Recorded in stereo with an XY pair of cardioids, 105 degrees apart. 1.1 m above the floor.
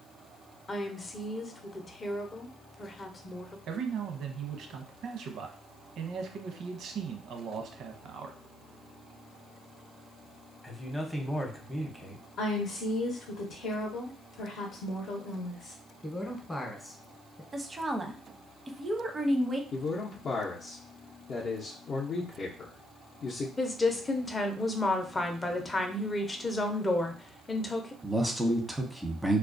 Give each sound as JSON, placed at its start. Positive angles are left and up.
{"t": 0.7, "sound": "a woman speaking", "azimuth_deg": 30, "distance_m": 0.6}
{"t": 3.7, "sound": "a man speaking", "azimuth_deg": -65, "distance_m": 0.6}
{"t": 10.6, "sound": "a man speaking", "azimuth_deg": 15, "distance_m": 0.7}
{"t": 12.4, "sound": "a woman speaking", "azimuth_deg": 70, "distance_m": 0.7}
{"t": 16.0, "sound": "a man speaking", "azimuth_deg": 15, "distance_m": 0.8}
{"t": 17.5, "sound": "a woman speaking", "azimuth_deg": -25, "distance_m": 0.5}
{"t": 19.7, "sound": "a man speaking", "azimuth_deg": 55, "distance_m": 0.5}
{"t": 23.6, "sound": "a woman speaking", "azimuth_deg": 25, "distance_m": 0.6}
{"t": 28.0, "sound": "a man speaking", "azimuth_deg": 0, "distance_m": 0.6}